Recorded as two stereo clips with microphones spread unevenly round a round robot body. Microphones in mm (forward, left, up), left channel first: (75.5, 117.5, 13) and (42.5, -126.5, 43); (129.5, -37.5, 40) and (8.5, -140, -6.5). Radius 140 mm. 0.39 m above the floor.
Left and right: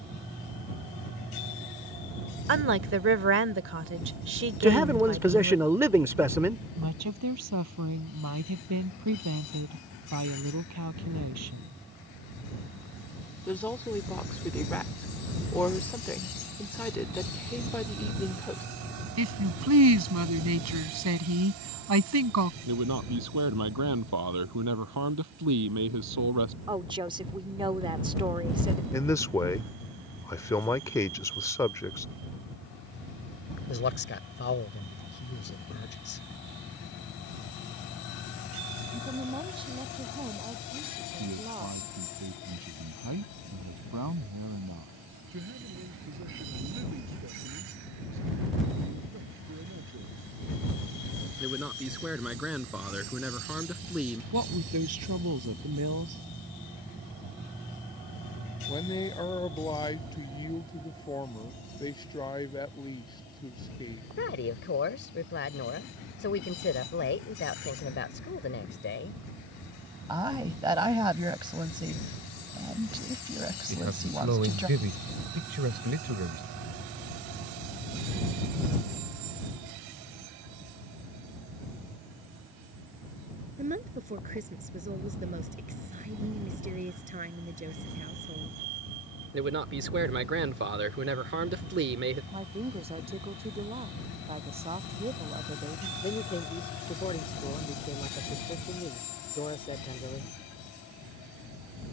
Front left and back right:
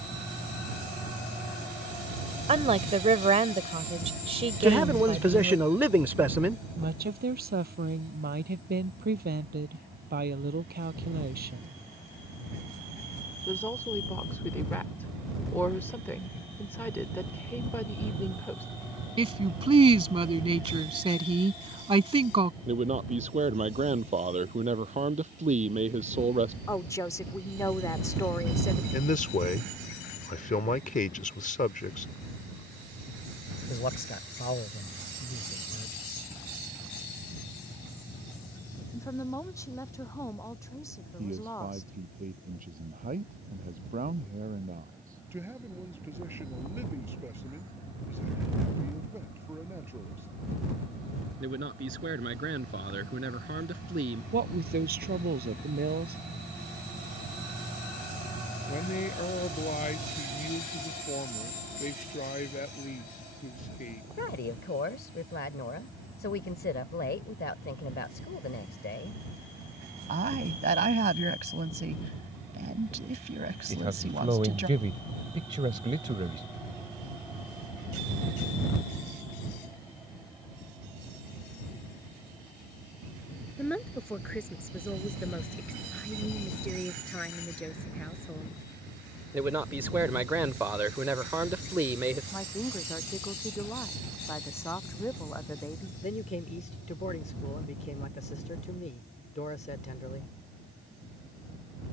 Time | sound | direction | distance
2.5 | a woman speaking | 130° right | ?
4.6 | a man speaking | straight behind | ?
6.8 | a woman speaking | 130° right | ?
13.5 | a woman speaking | 140° left | ?
19.2 | a woman speaking | 90° right | ?
22.7 | a man speaking | 100° right | ?
26.7 | a woman speaking | 40° right | ?
28.9 | a man speaking | 20° left | ?
33.7 | a man speaking | 75° left | ?
38.9 | a woman speaking | 30° right | ?
41.2 | a man speaking | 115° right | ?
45.3 | a man speaking | 65° right | ?
51.4 | a man speaking | 175° left | ?
54.3 | a woman speaking | 135° right | ?
58.7 | a man speaking | 10° left | ?
64.2 | a woman speaking | 65° left | ?
70.1 | a woman speaking | 175° right | ?
73.7 | a man speaking | 100° right | ?
83.6 | a woman speaking | 40° right | ?
89.3 | a man speaking | 90° right | ?
92.3 | a woman speaking | 35° right | ?
96.0 | a man speaking | 70° left | ?